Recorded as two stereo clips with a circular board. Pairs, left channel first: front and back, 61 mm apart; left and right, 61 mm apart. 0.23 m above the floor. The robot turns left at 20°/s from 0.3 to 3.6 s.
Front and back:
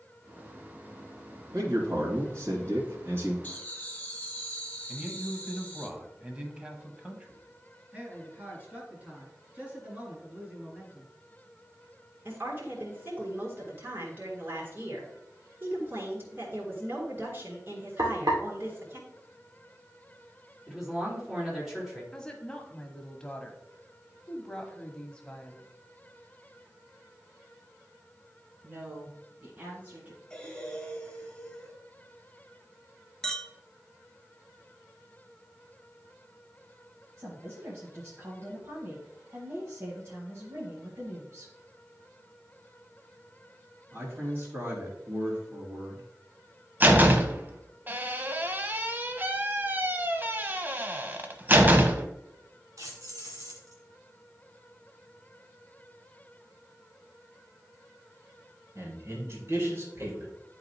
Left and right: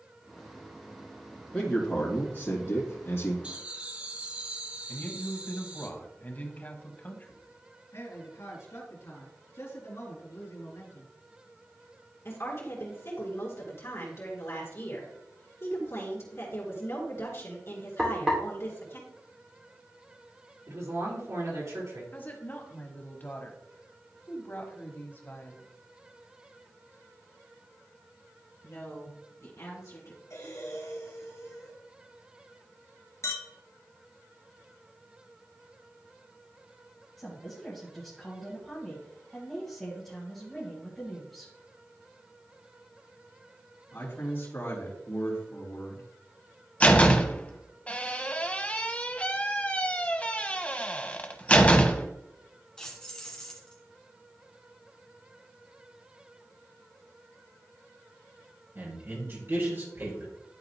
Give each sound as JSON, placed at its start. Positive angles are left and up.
{"t": 1.5, "sound": "a man speaking", "azimuth_deg": 165, "distance_m": 3.0}
{"t": 3.4, "sound": "laughter", "azimuth_deg": -40, "distance_m": 1.3}
{"t": 4.9, "sound": "a man speaking", "azimuth_deg": 120, "distance_m": 1.1}
{"t": 7.9, "sound": "a man speaking", "azimuth_deg": 120, "distance_m": 3.5}
{"t": 12.2, "sound": "a woman speaking", "azimuth_deg": 130, "distance_m": 3.5}
{"t": 18.0, "sound": "frying", "azimuth_deg": -170, "distance_m": 2.5}
{"t": 20.7, "sound": "a man speaking", "azimuth_deg": -95, "distance_m": 4.0}
{"t": 22.1, "sound": "a woman speaking", "azimuth_deg": 65, "distance_m": 1.2}
{"t": 28.6, "sound": "a woman speaking", "azimuth_deg": 120, "distance_m": 2.5}
{"t": 30.3, "sound": "breathing", "azimuth_deg": 75, "distance_m": 2.0}
{"t": 33.2, "sound": "a clink", "azimuth_deg": 80, "distance_m": 0.8}
{"t": 37.2, "sound": "a woman speaking", "azimuth_deg": 175, "distance_m": 2.0}
{"t": 43.9, "sound": "a man speaking", "azimuth_deg": 135, "distance_m": 3.5}
{"t": 46.8, "sound": "a door slam", "azimuth_deg": 145, "distance_m": 0.8}
{"t": 52.8, "sound": "keys jangling", "azimuth_deg": 170, "distance_m": 1.7}
{"t": 58.8, "sound": "a man speaking", "azimuth_deg": -140, "distance_m": 3.5}